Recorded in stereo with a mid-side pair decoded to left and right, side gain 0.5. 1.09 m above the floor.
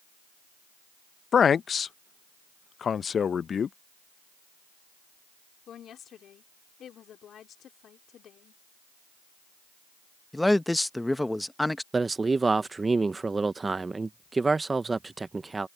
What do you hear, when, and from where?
1.3 s a man speaking: 40° left
5.7 s a woman speaking: 55° left
10.3 s a man speaking: 10° left
11.9 s a man speaking: 25° right